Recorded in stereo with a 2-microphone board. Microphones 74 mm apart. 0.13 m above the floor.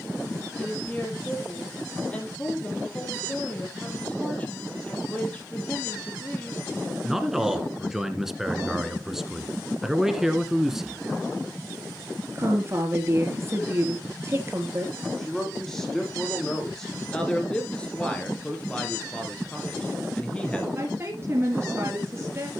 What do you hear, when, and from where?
0.6 s a woman speaking: 20° left (ahead or behind), 4 m
7.0 s a man speaking: 5° right (ahead or behind), 1.6 m
12.3 s a woman speaking: 35° right (ahead or behind), 3 m
15.2 s a man speaking: 5° left (ahead or behind), 4.5 m
17.1 s a man speaking: 15° left (ahead or behind), 1.8 m
20.8 s a woman speaking: 35° right (ahead or behind), 2.5 m